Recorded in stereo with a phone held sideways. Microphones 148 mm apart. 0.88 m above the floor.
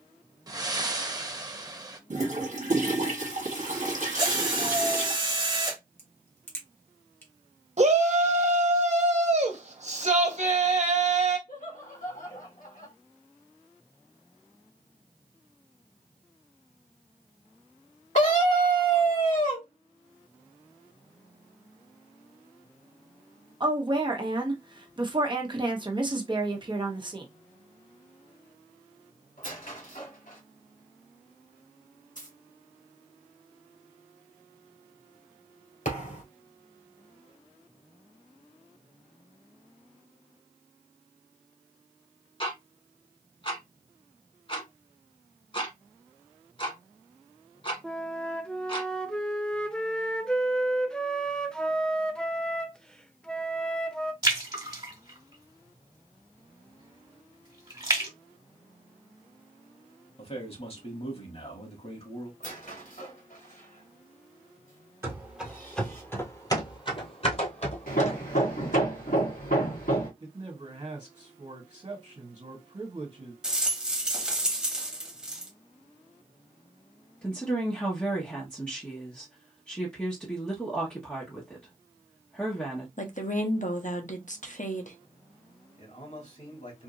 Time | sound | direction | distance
0.5 | breathing | 25° right (ahead or behind) | 0.6 m
2.1 | a toilet flushing | 55° right (ahead or behind) | 1.3 m
4.2 | a drill | 30° right (ahead or behind) | 1.4 m
6.0 | a crack | 15° left (ahead or behind) | 1.3 m
7.8 | a shout | 50° right (ahead or behind) | 1.2 m
11.5 | laughter | 60° left (ahead or behind) | 1.8 m
18.1 | a scream | 55° left (ahead or behind) | 2 m
23.6 | a woman speaking | 30° right (ahead or behind) | 1.0 m
29.4 | a squeak | 65° left (ahead or behind) | 1.3 m
32.1 | a dropped coin | 60° left (ahead or behind) | 2 m
35.9 | a thud | 60° left (ahead or behind) | 1.8 m
42.4 | ticking | 35° left (ahead or behind) | 1.2 m
47.8 | a flute | 5° left (ahead or behind) | 0.5 m
54.2 | a splash | 30° right (ahead or behind) | 1.2 m
60.2 | a man speaking | 40° left (ahead or behind) | 2.0 m
62.4 | a squeak | 65° left (ahead or behind) | 1.5 m
65.0 | running footsteps | 20° right (ahead or behind) | 1.1 m
67.9 | hammering | 70° left (ahead or behind) | 1.6 m
70.2 | a man speaking | 40° right (ahead or behind) | 1.6 m
73.4 | a rattle | 5° right (ahead or behind) | 1.4 m
77.2 | a woman speaking | 10° left (ahead or behind) | 1.2 m
83.0 | a woman speaking | 60° left (ahead or behind) | 0.9 m
85.8 | a man speaking | 50° left (ahead or behind) | 2.5 m